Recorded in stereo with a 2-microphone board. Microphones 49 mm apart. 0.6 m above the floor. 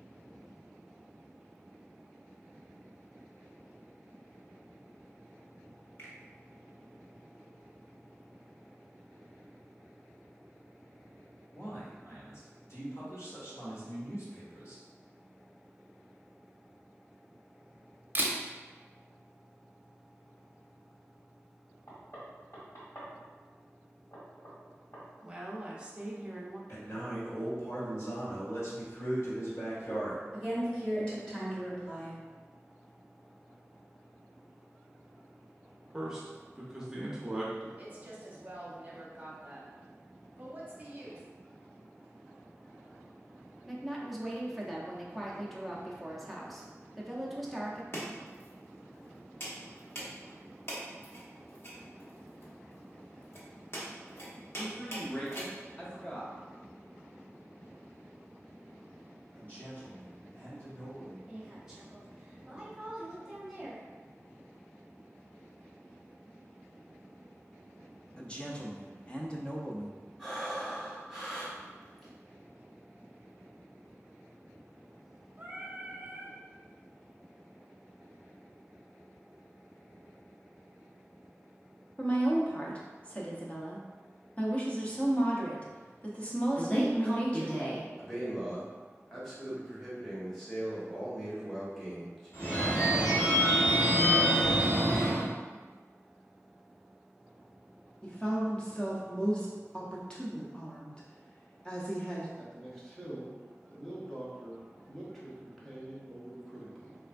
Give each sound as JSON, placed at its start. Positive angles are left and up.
{"t": 6.0, "sound": "a finger snap", "side_deg": 40, "distance_m": 1.2}
{"t": 11.5, "sound": "a man speaking", "side_deg": 65, "distance_m": 1.5}
{"t": 18.1, "sound": "a camera shutter", "side_deg": -40, "distance_m": 0.7}
{"t": 21.9, "sound": "knocking", "side_deg": 70, "distance_m": 1.9}
{"t": 25.2, "sound": "a woman speaking", "side_deg": -20, "distance_m": 0.6}
{"t": 26.7, "sound": "a man speaking", "side_deg": 60, "distance_m": 1.8}
{"t": 30.3, "sound": "a woman speaking", "side_deg": 15, "distance_m": 1.9}
{"t": 35.9, "sound": "a man speaking", "side_deg": -10, "distance_m": 0.7}
{"t": 37.8, "sound": "a woman speaking", "side_deg": -30, "distance_m": 1.0}
{"t": 43.6, "sound": "a woman speaking", "side_deg": 0, "distance_m": 0.6}
{"t": 47.9, "sound": "chopping", "side_deg": 50, "distance_m": 1.0}
{"t": 54.6, "sound": "a man speaking", "side_deg": 15, "distance_m": 0.7}
{"t": 59.3, "sound": "a man speaking", "side_deg": 35, "distance_m": 1.4}
{"t": 61.3, "sound": "a woman speaking", "side_deg": -10, "distance_m": 1.1}
{"t": 68.2, "sound": "a man speaking", "side_deg": 20, "distance_m": 0.5}
{"t": 70.2, "sound": "breathing", "side_deg": 5, "distance_m": 1.6}
{"t": 75.4, "sound": "singing", "side_deg": -30, "distance_m": 0.8}
{"t": 82.0, "sound": "a woman speaking", "side_deg": 25, "distance_m": 0.7}
{"t": 86.6, "sound": "a woman speaking", "side_deg": 25, "distance_m": 0.6}
{"t": 88.0, "sound": "a man speaking", "side_deg": 5, "distance_m": 1.3}
{"t": 92.3, "sound": "a phone ringing", "side_deg": 50, "distance_m": 2.0}
{"t": 98.0, "sound": "a woman speaking", "side_deg": 20, "distance_m": 0.6}
{"t": 102.4, "sound": "a man speaking", "side_deg": 5, "distance_m": 1.0}